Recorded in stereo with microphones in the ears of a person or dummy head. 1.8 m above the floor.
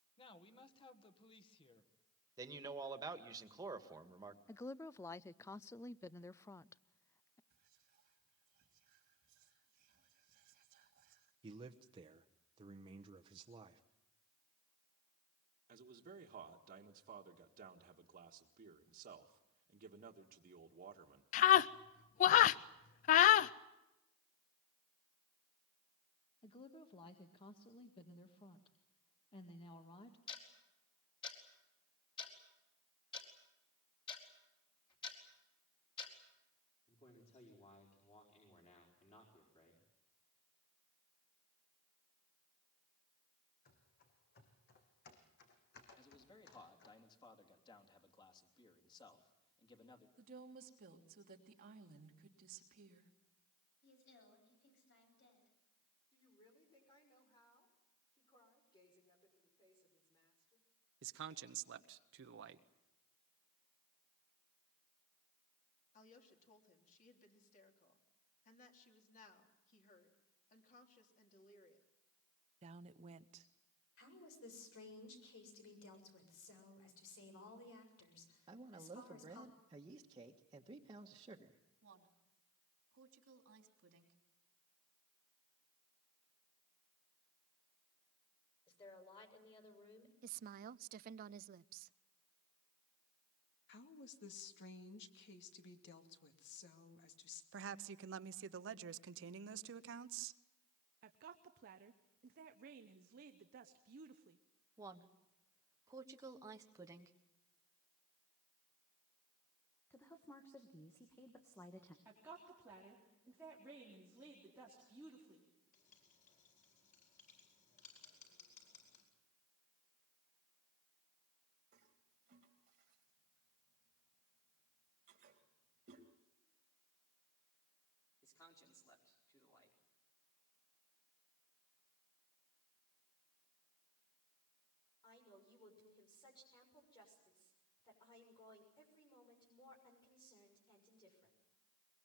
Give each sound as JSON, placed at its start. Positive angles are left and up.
{"t": 0.2, "sound": "a man speaking", "side_deg": 30, "distance_m": 1.8}
{"t": 2.4, "sound": "a man speaking", "side_deg": -25, "distance_m": 1.8}
{"t": 4.5, "sound": "a woman speaking", "side_deg": 15, "distance_m": 0.6}
{"t": 7.5, "sound": "whispering", "side_deg": -50, "distance_m": 2.5}
{"t": 11.4, "sound": "a man speaking", "side_deg": -35, "distance_m": 1.0}
{"t": 15.7, "sound": "a man speaking", "side_deg": -55, "distance_m": 1.6}
{"t": 21.3, "sound": "a scream", "side_deg": 45, "distance_m": 0.6}
{"t": 26.4, "sound": "a woman speaking", "side_deg": 30, "distance_m": 1.7}
{"t": 30.3, "sound": "ticking", "side_deg": 30, "distance_m": 4.5}
{"t": 36.9, "sound": "a man speaking", "side_deg": 35, "distance_m": 4.5}
{"t": 43.6, "sound": "running footsteps", "side_deg": 55, "distance_m": 5.0}
{"t": 46.0, "sound": "a man speaking", "side_deg": 30, "distance_m": 3.0}
{"t": 50.2, "sound": "a woman speaking", "side_deg": -45, "distance_m": 3.0}
{"t": 53.8, "sound": "a woman speaking", "side_deg": 70, "distance_m": 9.0}
{"t": 56.1, "sound": "a woman speaking", "side_deg": 25, "distance_m": 6.5}
{"t": 61.0, "sound": "a man speaking", "side_deg": -75, "distance_m": 1.1}
{"t": 65.9, "sound": "a woman speaking", "side_deg": 50, "distance_m": 4.0}
{"t": 72.6, "sound": "a woman speaking", "side_deg": -35, "distance_m": 1.0}
{"t": 74.0, "sound": "a woman speaking", "side_deg": 85, "distance_m": 7.5}
{"t": 78.5, "sound": "a man speaking", "side_deg": -30, "distance_m": 1.4}
{"t": 81.8, "sound": "a woman speaking", "side_deg": -70, "distance_m": 3.5}
{"t": 88.7, "sound": "a woman speaking", "side_deg": 30, "distance_m": 5.5}
{"t": 90.2, "sound": "a woman speaking", "side_deg": -55, "distance_m": 0.5}
{"t": 93.7, "sound": "a woman speaking", "side_deg": 70, "distance_m": 2.5}
{"t": 97.5, "sound": "a woman speaking", "side_deg": -80, "distance_m": 1.1}
{"t": 101.0, "sound": "a woman speaking", "side_deg": -50, "distance_m": 1.0}
{"t": 104.8, "sound": "a woman speaking", "side_deg": -20, "distance_m": 1.5}
{"t": 109.9, "sound": "a woman speaking", "side_deg": 10, "distance_m": 1.7}
{"t": 112.0, "sound": "a woman speaking", "side_deg": -10, "distance_m": 4.0}
{"t": 115.7, "sound": "writing", "side_deg": 45, "distance_m": 8.0}
{"t": 121.7, "sound": "a toilet flushing", "side_deg": -40, "distance_m": 3.0}
{"t": 128.2, "sound": "a man speaking", "side_deg": 15, "distance_m": 5.5}
{"t": 135.0, "sound": "a woman speaking", "side_deg": 20, "distance_m": 6.5}